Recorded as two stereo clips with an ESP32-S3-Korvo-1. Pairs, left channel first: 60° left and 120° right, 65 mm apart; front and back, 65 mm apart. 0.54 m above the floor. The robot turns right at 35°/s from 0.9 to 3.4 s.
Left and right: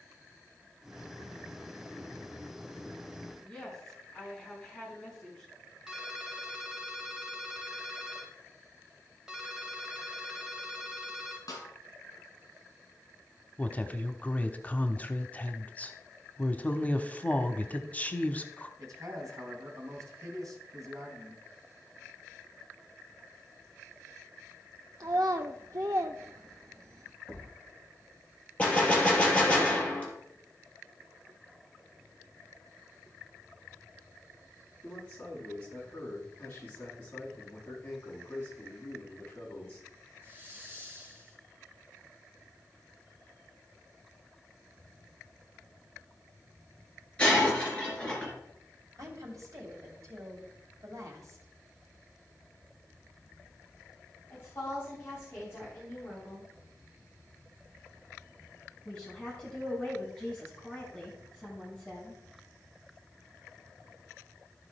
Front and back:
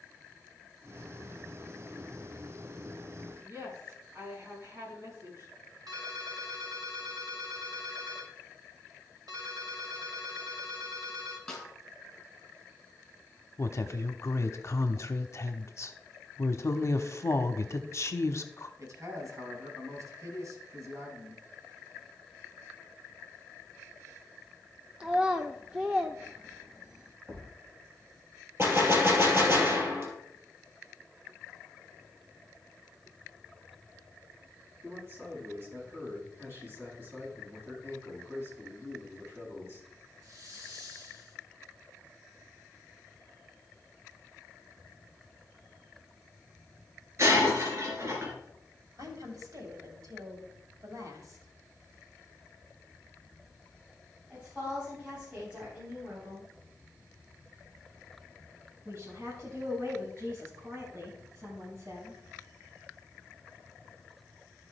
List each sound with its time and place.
3.4 s a woman speaking: 140° left, 4.5 m
5.9 s a ringtone: 160° left, 3 m
11.5 s a snare drum: 80° left, 3.5 m
13.6 s a woman speaking: 5° left, 0.8 m
18.8 s a man speaking: 150° right, 3 m
25.0 s a child speaking: 110° right, 0.5 m
27.3 s a thud: 135° left, 3 m
28.6 s a gunshot: 130° left, 2.5 m
34.8 s a man speaking: 125° left, 5.5 m
40.2 s a hiss: 170° right, 2.5 m
47.2 s breaking glass: 135° left, 3 m
49.0 s a woman speaking: 155° right, 3 m
54.3 s a woman speaking: 110° left, 4 m
58.9 s a woman speaking: 130° left, 4 m